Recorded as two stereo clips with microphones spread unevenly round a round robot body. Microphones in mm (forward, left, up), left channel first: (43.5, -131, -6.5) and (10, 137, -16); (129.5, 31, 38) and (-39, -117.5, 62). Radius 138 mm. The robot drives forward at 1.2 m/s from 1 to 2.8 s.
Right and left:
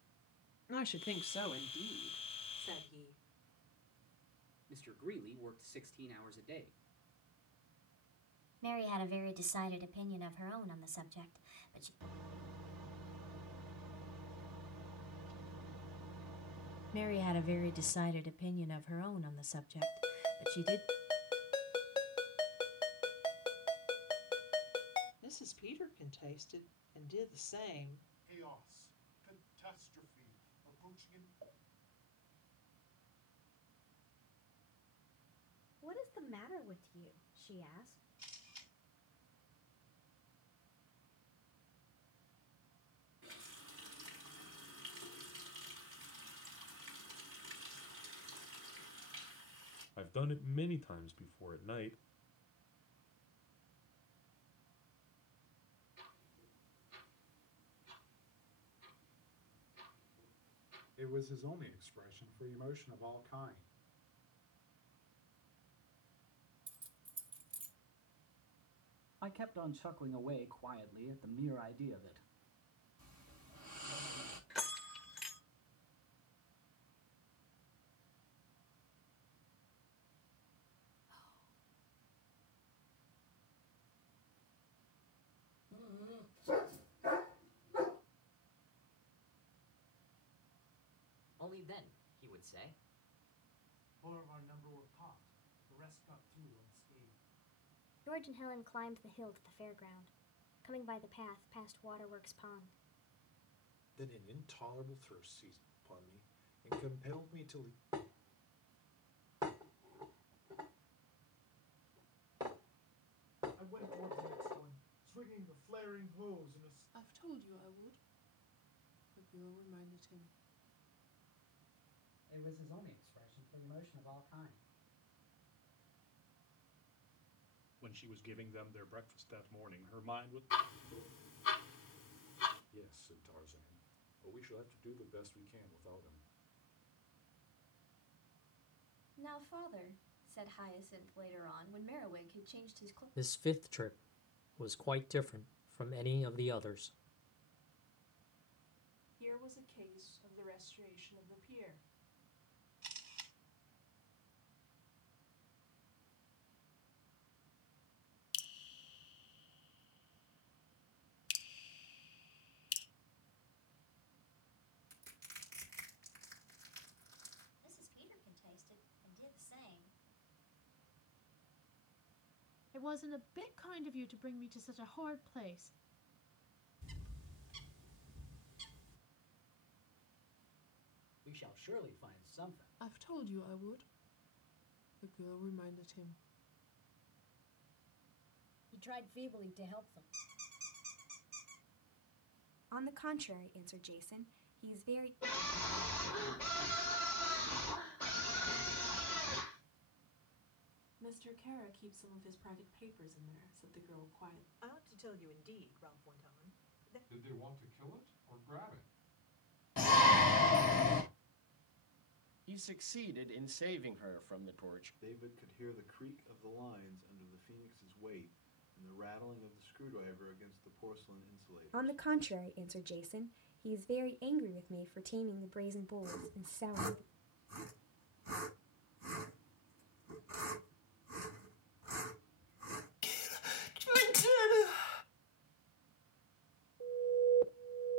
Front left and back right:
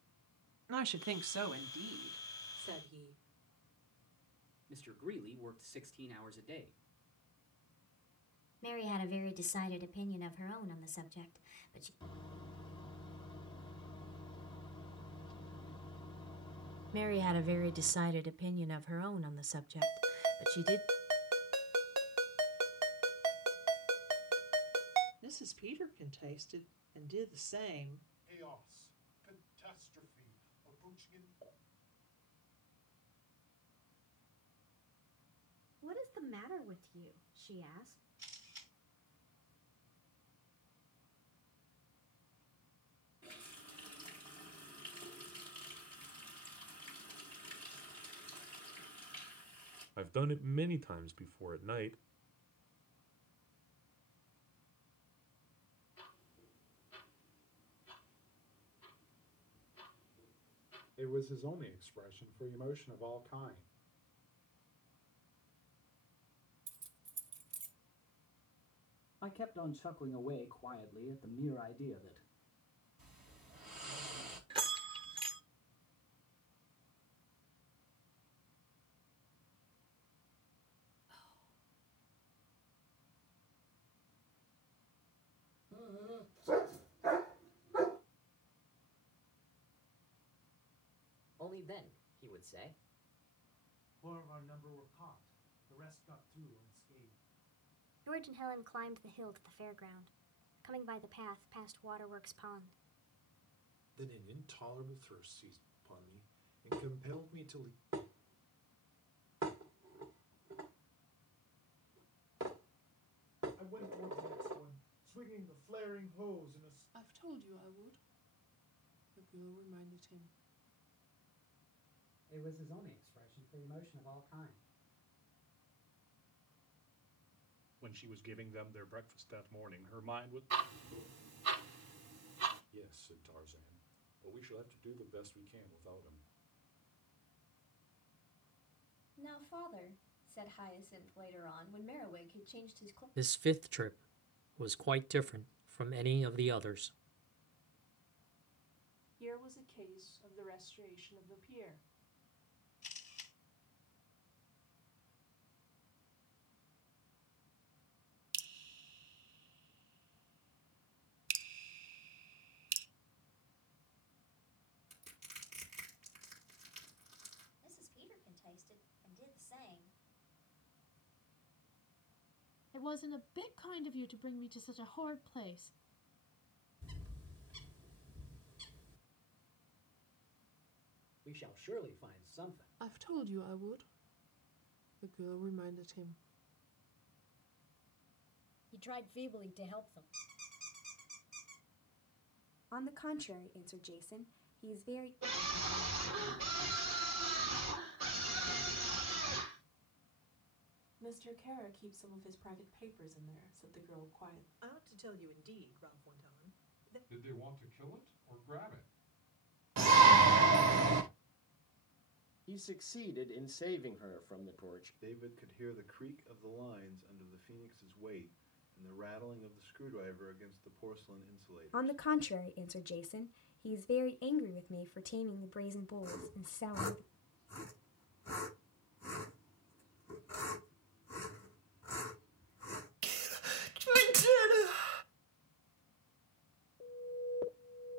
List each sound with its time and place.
0.7 s a woman speaking: 145° right, 0.8 m; by 3.2 s 170° right, 3 m
4.7 s a man speaking: 155° left, 2.5 m
8.6 s a woman speaking: 90° left, 1.2 m
12.0 s a microwave: 115° left, 1.0 m
16.9 s a woman speaking: 135° right, 0.8 m
19.8 s a ringtone: 160° right, 0.9 m
25.2 s a woman speaking: 120° right, 2.5 m
28.3 s a man speaking: 150° left, 7 m
31.4 s a pop: 120° left, 2 m
35.8 s a woman speaking: 160° right, 1.1 m
38.2 s a camera shutter: 170° left, 5 m
43.2 s a running tap: 145° left, 3.5 m
50.0 s a man speaking: 130° right, 0.6 m
56.0 s ticking: 125° left, 3 m
61.0 s a man speaking: 145° left, 3 m
66.7 s keys jangling: 170° left, 0.6 m
69.2 s a man speaking: 105° left, 0.9 m
73.0 s snoring: 160° left, 3 m
74.5 s a bell: straight behind, 0.8 m
81.1 s whispering: 155° left, 3.5 m
85.7 s a dog barking: 155° left, 5.5 m
91.4 s a man speaking: 140° left, 3 m
94.0 s a man speaking: 130° left, 3.5 m
98.1 s a woman speaking: 155° right, 1.0 m
104.0 s a man speaking: 175° right, 2 m
106.7 s dishes clattering: 175° left, 2.5 m
113.6 s a man speaking: 170° left, 3.5 m
116.9 s a woman speaking: 155° left, 1.6 m
122.3 s a man speaking: 135° left, 3.5 m
127.8 s a man speaking: 165° left, 1.9 m
130.5 s ticking: 130° right, 2.5 m
132.7 s a man speaking: 170° right, 3 m
139.2 s a woman speaking: 120° left, 2 m
143.2 s a man speaking: 155° right, 0.5 m
149.2 s a woman speaking: 130° left, 2 m
152.8 s a camera shutter: 100° left, 1.5 m
158.3 s dripping: 105° right, 1.0 m
164.9 s crushing: 155° left, 3 m
167.6 s a woman speaking: 140° left, 4.5 m
172.7 s a woman speaking: 10° left, 0.9 m
176.8 s a bird: 145° left, 1.3 m
181.2 s a man speaking: 140° left, 3 m
182.8 s a woman speaking: 120° right, 0.5 m
188.7 s a woman speaking: 50° left, 0.9 m
190.1 s a squeak: 130° left, 5 m
192.7 s a woman speaking: 115° left, 0.9 m
195.2 s a scream: 170° right, 2.5 m
201.0 s a woman speaking: 155° left, 5.5 m
204.6 s a woman speaking: 175° right, 2.5 m
207.1 s a man speaking: 160° left, 6.5 m
209.8 s a shout: 145° right, 1.6 m
212.5 s a man speaking: 115° left, 0.7 m
215.0 s a man speaking: 160° left, 2.5 m
221.7 s a woman speaking: 45° left, 0.7 m
226.0 s sawing: 140° left, 7 m
233.0 s a sneeze: 115° right, 0.8 m
236.8 s an alarm: 125° left, 1.1 m